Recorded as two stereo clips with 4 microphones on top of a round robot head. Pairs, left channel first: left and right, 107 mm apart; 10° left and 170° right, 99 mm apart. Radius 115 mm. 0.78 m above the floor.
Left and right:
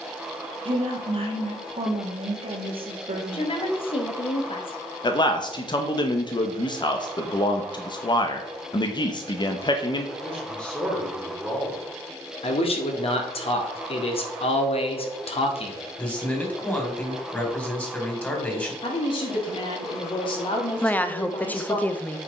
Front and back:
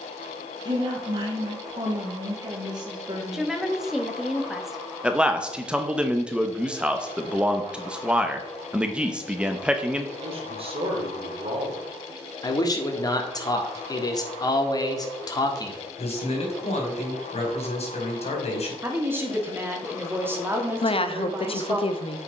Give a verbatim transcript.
You outlined on the link that this is for. Do you remember the scene at the inquest? At last he tumbled him into a goose house that belonged to the squire, and the geese began pecking him. You should be sorry for your wrong. I wish it would not talk. It is always talking. The slitted quantity represents a retardation. Having issued the command in a voice loud enough. May I hope that you forgive me?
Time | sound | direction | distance
0.7 | a woman speaking | 120° right | 2.5 m
3.3 | a woman speaking | 105° left | 1.6 m
5.0 | a man speaking | 115° left | 1.0 m
10.2 | a man speaking | 170° left | 2.5 m
12.4 | a man speaking | 60° left | 1.6 m
16.0 | a man speaking | 15° left | 3 m
18.8 | a woman speaking | 125° left | 2.5 m
20.8 | a woman speaking | 15° left | 0.9 m